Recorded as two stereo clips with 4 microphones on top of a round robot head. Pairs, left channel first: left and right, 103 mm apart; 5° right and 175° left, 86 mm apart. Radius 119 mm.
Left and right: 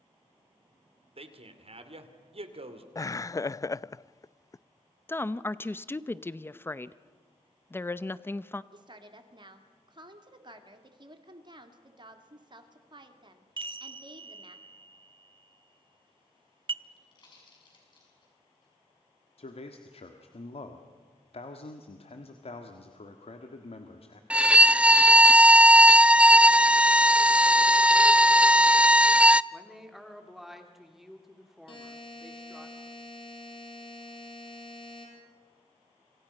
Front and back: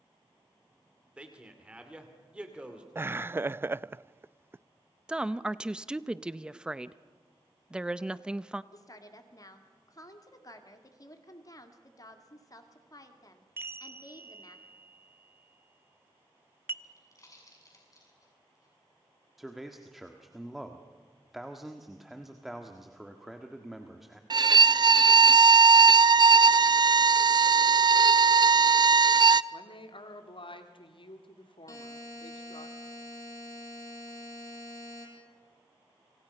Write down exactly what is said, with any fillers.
They can't have you. You goes. Some are too stupid to be afraid. There is nothing fun. He started up now, calling to the gardener that he would come down to the dogs himself to quiet them, and bathe the map. Surveys the church, and lo, thousands and tens of thousands of her accredited members and when they are obliged to yield to the former, they strut.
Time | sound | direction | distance
1.2 | a man speaking | 110° right | 2.5 m
3.0 | laughter | 125° left | 0.5 m
5.1 | a woman speaking | 110° left | 0.8 m
8.7 | a woman speaking | 50° right | 2 m
13.6 | a chime | 125° right | 0.8 m
16.8 | a pop | 40° left | 7 m
19.4 | a man speaking | 85° left | 1.7 m
24.3 | a violin | 170° right | 0.5 m
29.5 | a man speaking | 5° right | 2.0 m
31.7 | a buzzer | 45° left | 4 m